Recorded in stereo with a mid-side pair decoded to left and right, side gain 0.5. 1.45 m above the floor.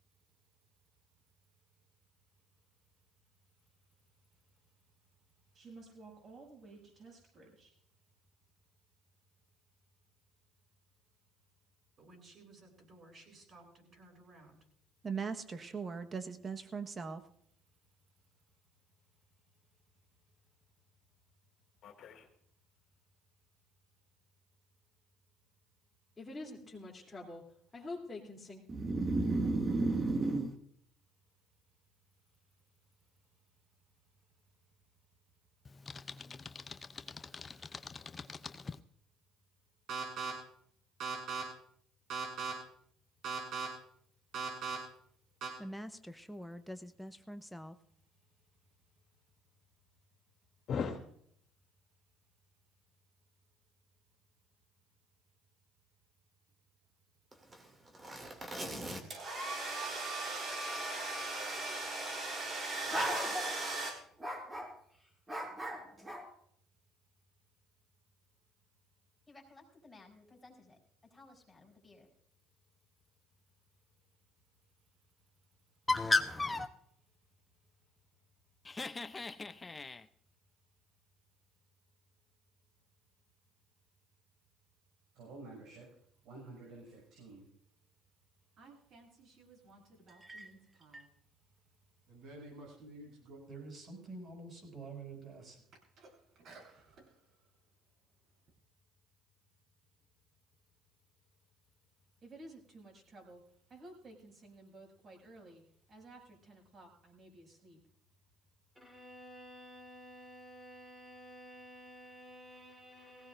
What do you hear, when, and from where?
5.5 s a woman speaking: 40° right, 7 m
12.0 s a woman speaking: 40° right, 8 m
15.0 s a woman speaking: 30° right, 1.4 m
21.8 s a man speaking: 60° left, 2.5 m
26.2 s a woman speaking: 25° left, 3.5 m
28.7 s snoring: 30° right, 1.4 m
35.6 s typing on a keyboard: 35° left, 0.6 m
39.9 s an alarm: 60° right, 6 m
45.6 s a woman speaking: 5° left, 0.7 m
50.7 s a thud: 60° left, 2.5 m
57.3 s a zipper: 20° right, 2.5 m
59.1 s a hair dryer: 40° right, 8 m
62.9 s a dog barking: 20° right, 4.5 m
69.3 s a woman speaking: 20° left, 4.5 m
75.9 s a bird: 20° left, 0.9 m
78.7 s laughter: 25° left, 0.7 m
85.2 s a man speaking: 70° right, 6 m
88.6 s a woman speaking: 60° right, 10 m
90.1 s a clink: 20° right, 1.1 m
92.1 s a man speaking: 65° right, 9.5 m
93.5 s a man speaking: 40° right, 8 m
95.7 s a sneeze: 55° right, 9.5 m
102.2 s a woman speaking: 35° right, 6.5 m
108.8 s a violin: 10° right, 4 m